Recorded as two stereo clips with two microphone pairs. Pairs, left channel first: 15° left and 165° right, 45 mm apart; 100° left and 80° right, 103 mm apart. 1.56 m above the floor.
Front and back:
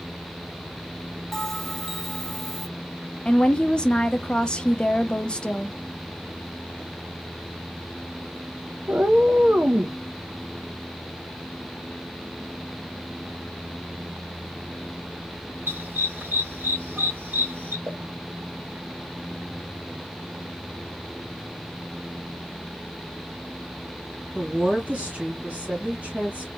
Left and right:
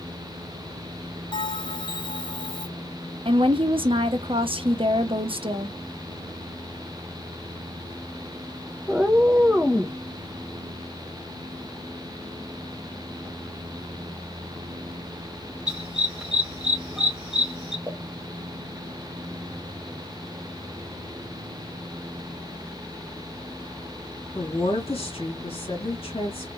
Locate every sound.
1.3 s a bell: 95° left, 0.9 m
3.2 s a woman speaking: 55° right, 0.8 m
8.9 s a cat meowing: 160° right, 0.8 m
15.7 s a dog barking: 160° right, 1.8 m
17.9 s a pop: 150° right, 1.4 m
24.4 s a woman speaking: 130° left, 2.0 m